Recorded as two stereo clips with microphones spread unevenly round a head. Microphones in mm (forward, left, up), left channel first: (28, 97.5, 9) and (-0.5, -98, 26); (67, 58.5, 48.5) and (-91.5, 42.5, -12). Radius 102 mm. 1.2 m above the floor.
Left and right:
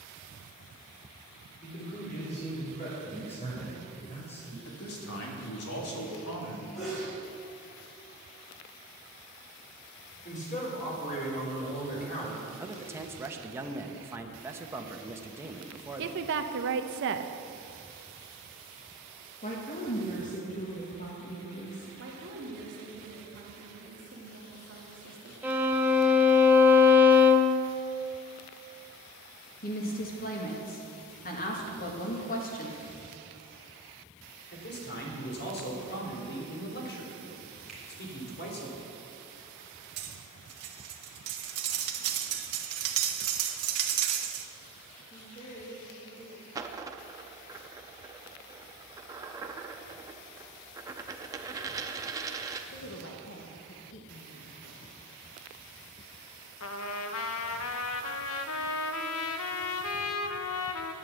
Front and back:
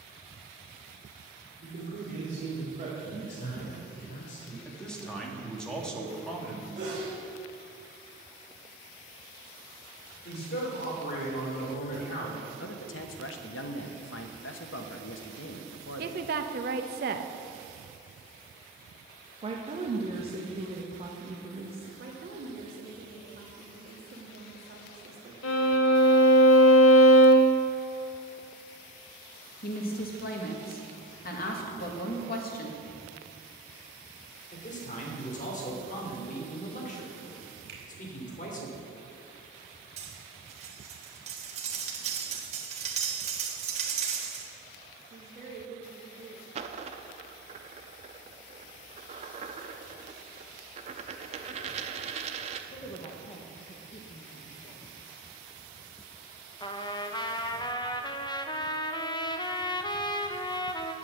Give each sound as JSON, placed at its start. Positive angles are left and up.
{"t": 1.6, "sound": "a man speaking", "azimuth_deg": 150, "distance_m": 4.0}
{"t": 3.0, "sound": "a man speaking", "azimuth_deg": 20, "distance_m": 5.0}
{"t": 4.7, "sound": "a man speaking", "azimuth_deg": 95, "distance_m": 2.5}
{"t": 6.8, "sound": "a sneeze", "azimuth_deg": 140, "distance_m": 4.0}
{"t": 10.2, "sound": "a man speaking", "azimuth_deg": 30, "distance_m": 4.0}
{"t": 12.6, "sound": "a man speaking", "azimuth_deg": -20, "distance_m": 1.0}
{"t": 16.0, "sound": "a woman speaking", "azimuth_deg": -135, "distance_m": 0.8}
{"t": 19.4, "sound": "a woman speaking", "azimuth_deg": 135, "distance_m": 1.4}
{"t": 22.0, "sound": "a woman speaking", "azimuth_deg": -135, "distance_m": 2.0}
{"t": 25.4, "sound": "a violin", "azimuth_deg": -15, "distance_m": 0.8}
{"t": 29.6, "sound": "a woman speaking", "azimuth_deg": 40, "distance_m": 2.0}
{"t": 34.5, "sound": "a man speaking", "azimuth_deg": 45, "distance_m": 3.0}
{"t": 37.7, "sound": "a finger snap", "azimuth_deg": 170, "distance_m": 3.5}
{"t": 40.0, "sound": "cutlery clinking", "azimuth_deg": -115, "distance_m": 1.3}
{"t": 45.1, "sound": "a woman speaking", "azimuth_deg": 140, "distance_m": 2.5}
{"t": 46.5, "sound": "a dropped coin", "azimuth_deg": -120, "distance_m": 0.6}
{"t": 52.7, "sound": "a woman speaking", "azimuth_deg": 65, "distance_m": 1.4}
{"t": 56.6, "sound": "a trumpet", "azimuth_deg": 70, "distance_m": 0.9}